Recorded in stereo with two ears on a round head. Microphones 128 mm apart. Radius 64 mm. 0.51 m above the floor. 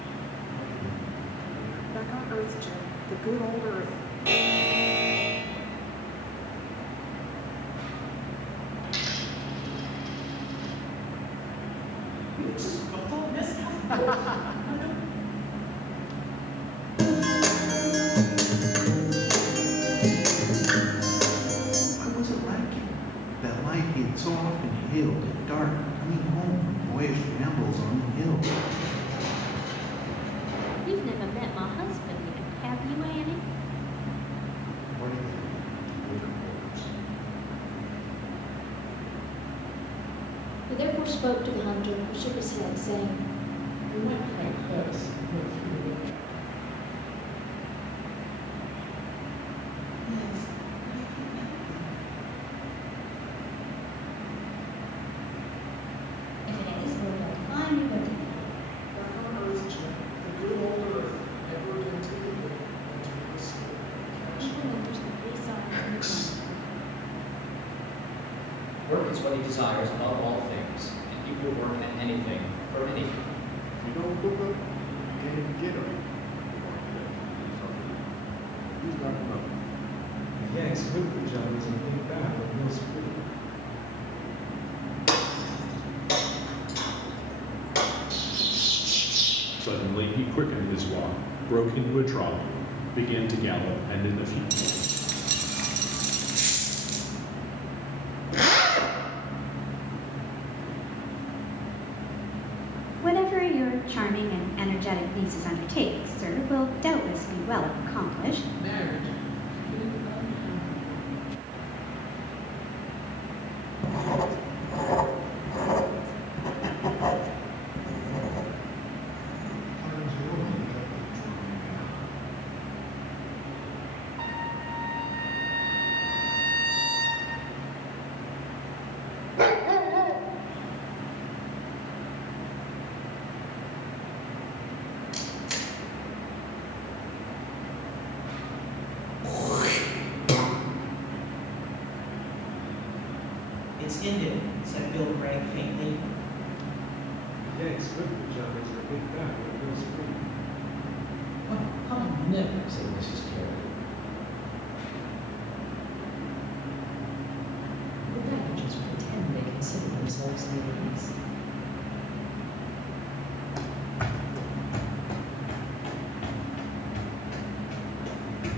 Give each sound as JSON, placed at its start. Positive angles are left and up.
{"t": 0.5, "sound": "a man speaking", "side_deg": 55, "distance_m": 2.5}
{"t": 1.9, "sound": "a woman speaking", "side_deg": 15, "distance_m": 0.8}
{"t": 4.2, "sound": "a buzzer", "side_deg": -15, "distance_m": 0.8}
{"t": 8.8, "sound": "a dropped coin", "side_deg": 0, "distance_m": 3.0}
{"t": 12.3, "sound": "a man speaking", "side_deg": -15, "distance_m": 4.0}
{"t": 13.9, "sound": "laughter", "side_deg": 15, "distance_m": 0.8}
{"t": 17.0, "sound": "a guitar", "side_deg": 0, "distance_m": 1.2}
{"t": 22.0, "sound": "a man speaking", "side_deg": 10, "distance_m": 1.3}
{"t": 28.4, "sound": "crushing", "side_deg": 75, "distance_m": 2.0}
{"t": 30.9, "sound": "a woman speaking", "side_deg": 5, "distance_m": 0.7}
{"t": 35.0, "sound": "a man speaking", "side_deg": 25, "distance_m": 1.7}
{"t": 40.7, "sound": "a woman speaking", "side_deg": 35, "distance_m": 1.3}
{"t": 43.9, "sound": "a woman speaking", "side_deg": -50, "distance_m": 3.0}
{"t": 50.0, "sound": "a woman speaking", "side_deg": 75, "distance_m": 3.0}
{"t": 56.5, "sound": "a woman speaking", "side_deg": 35, "distance_m": 2.5}
{"t": 59.0, "sound": "a woman speaking", "side_deg": 40, "distance_m": 3.0}
{"t": 64.3, "sound": "a woman speaking", "side_deg": -35, "distance_m": 1.0}
{"t": 65.7, "sound": "whispering", "side_deg": 40, "distance_m": 1.3}
{"t": 68.9, "sound": "a man speaking", "side_deg": 70, "distance_m": 2.0}
{"t": 73.7, "sound": "a man speaking", "side_deg": 25, "distance_m": 1.2}
{"t": 80.3, "sound": "a man speaking", "side_deg": 25, "distance_m": 2.0}
{"t": 85.1, "sound": "breaking glass", "side_deg": 80, "distance_m": 4.0}
{"t": 88.1, "sound": "a bird", "side_deg": -65, "distance_m": 2.0}
{"t": 89.6, "sound": "a man speaking", "side_deg": 25, "distance_m": 0.9}
{"t": 94.5, "sound": "a dropped coin", "side_deg": -70, "distance_m": 1.3}
{"t": 98.3, "sound": "a zipper", "side_deg": 70, "distance_m": 1.2}
{"t": 103.0, "sound": "a woman speaking", "side_deg": 15, "distance_m": 0.9}
{"t": 108.5, "sound": "a woman speaking", "side_deg": 35, "distance_m": 3.0}
{"t": 113.8, "sound": "writing", "side_deg": 25, "distance_m": 0.8}
{"t": 119.7, "sound": "a man speaking", "side_deg": 35, "distance_m": 4.0}
{"t": 124.2, "sound": "a trumpet", "side_deg": -35, "distance_m": 1.1}
{"t": 129.4, "sound": "a dog barking", "side_deg": -80, "distance_m": 0.7}
{"t": 135.1, "sound": "a camera shutter", "side_deg": 0, "distance_m": 2.5}
{"t": 139.2, "sound": "throat clearing", "side_deg": 45, "distance_m": 1.8}
{"t": 143.8, "sound": "a man speaking", "side_deg": 50, "distance_m": 3.5}
{"t": 147.4, "sound": "a man speaking", "side_deg": -10, "distance_m": 1.8}
{"t": 151.5, "sound": "a man speaking", "side_deg": 35, "distance_m": 3.0}
{"t": 158.1, "sound": "a woman speaking", "side_deg": -60, "distance_m": 2.0}
{"t": 163.6, "sound": "running footsteps", "side_deg": 0, "distance_m": 1.1}